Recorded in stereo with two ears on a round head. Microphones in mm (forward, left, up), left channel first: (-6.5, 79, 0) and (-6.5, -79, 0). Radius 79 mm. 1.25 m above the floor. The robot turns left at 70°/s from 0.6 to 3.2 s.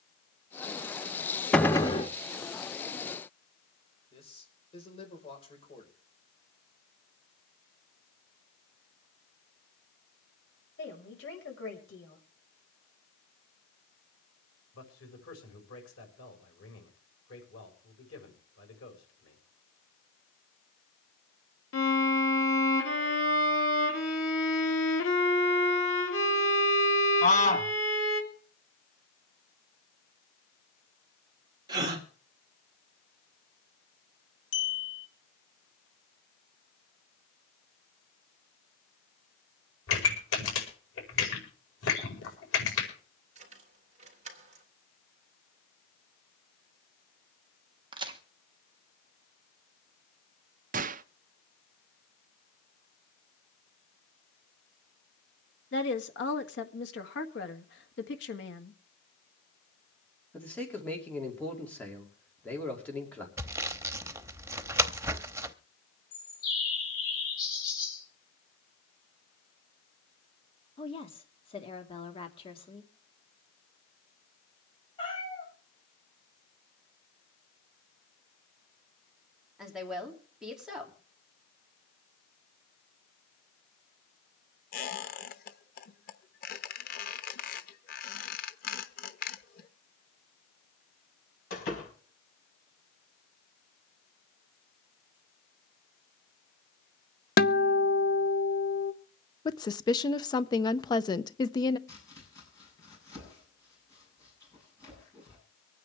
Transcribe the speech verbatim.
This is a LibriVox recording. They only drink a great deal. But to the person who breaks that bell by ringing it, great wealth will be given by the ghost of me. Ah! That is, all except Mister Harkrudder, the picture man. For the sake of making an important sale, they were often in clubs. Oh yes, said Arabella rapturously. As they will, be it so. With suspicion of something unpleasant is the in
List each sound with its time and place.
1.5 s a gunshot: 175° left, 0.9 m; by 2.1 s 135° left, 0.9 m
4.1 s a man speaking: 35° left (ahead or behind), 4.5 m
10.8 s a woman speaking: 80° left, 5.5 m
14.7 s a man speaking: 85° left, 5 m
21.7 s a violin: 80° left, 2.5 m
27.2 s a scream: 45° left (ahead or behind), 1.4 m
31.7 s a gasp: 25° right (ahead or behind), 3 m
34.5 s a clink: 75° left (ahead or behind), 2.5 m
39.9 s a pop: 85° left, 5 m
43.4 s keys jangling: 40° right (ahead or behind), 3 m
47.9 s a crack: 30° right (ahead or behind), 1.3 m
50.7 s a gunshot: 50° right (ahead or behind), 0.5 m
55.7 s a woman speaking: 70° left (ahead or behind), 1.6 m
60.3 s a man speaking: 10° left (ahead or behind), 2.5 m
63.4 s sawing: 15° right (ahead or behind), 0.8 m
66.1 s a bird: 55° left (ahead or behind), 5 m
70.8 s a woman speaking: 35° left (ahead or behind), 2 m
75.0 s a cat meowing: 30° left (ahead or behind), 9 m
79.6 s a woman speaking: 5° right (ahead or behind), 3.5 m
84.7 s a squeak: 55° left (ahead or behind), 1.1 m
91.5 s a door slam: 55° left (ahead or behind), 5.5 m
97.4 s a guitar: 55° left (ahead or behind), 0.7 m
99.5 s a woman speaking: 25° left (ahead or behind), 0.6 m
101.9 s chopping: 20° left (ahead or behind), 7.5 m